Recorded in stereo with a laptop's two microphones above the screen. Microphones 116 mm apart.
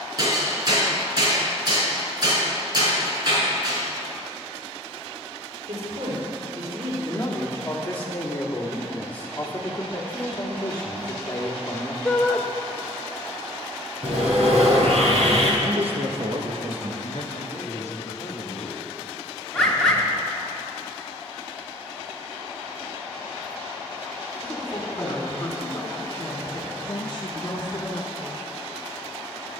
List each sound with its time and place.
0.2 s hammering: 35° right (ahead or behind), 4.5 m
5.7 s a man speaking: 70° right (ahead or behind), 2.5 m
7.0 s a man speaking: 15° left (ahead or behind), 2.5 m
12.1 s a shout: 10° left (ahead or behind), 0.7 m
14.0 s sawing: 65° right (ahead or behind), 3.5 m
15.6 s a man speaking: 55° right (ahead or behind), 1.3 m
17.0 s a man speaking: 70° left (ahead or behind), 1.3 m
19.5 s a bird: 5° left (ahead or behind), 1.2 m
24.4 s a man speaking: 30° left (ahead or behind), 2.5 m
26.9 s a woman speaking: 40° left (ahead or behind), 0.7 m